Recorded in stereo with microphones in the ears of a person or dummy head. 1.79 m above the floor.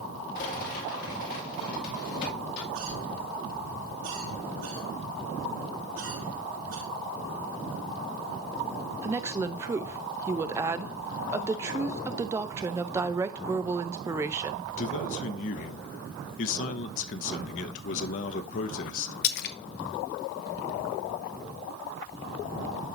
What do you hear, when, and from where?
0.3 s a rattle: 55° left (ahead or behind), 2.5 m
2.8 s a cough: 80° right, 3 m
9.0 s a woman speaking: 15° right (ahead or behind), 0.6 m
14.8 s a man speaking: 50° left (ahead or behind), 0.6 m
19.2 s a splash: 60° left (ahead or behind), 0.8 m